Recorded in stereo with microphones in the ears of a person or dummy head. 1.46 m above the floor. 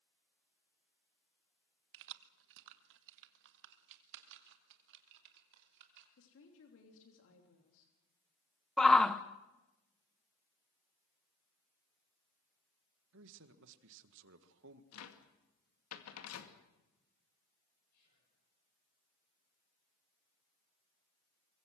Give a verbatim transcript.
The stranger raised his eyebrows. Fuck! Harry said it must be some sort of home.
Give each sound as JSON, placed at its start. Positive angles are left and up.
{"t": 1.9, "sound": "keys jangling", "side_deg": -65, "distance_m": 0.8}
{"t": 6.2, "sound": "a woman speaking", "side_deg": 75, "distance_m": 3.0}
{"t": 8.8, "sound": "a shout", "side_deg": 5, "distance_m": 0.6}
{"t": 13.1, "sound": "a man speaking", "side_deg": -70, "distance_m": 1.6}
{"t": 14.9, "sound": "a cupboard door", "side_deg": 85, "distance_m": 2.0}
{"t": 17.9, "sound": "whispering", "side_deg": 55, "distance_m": 9.5}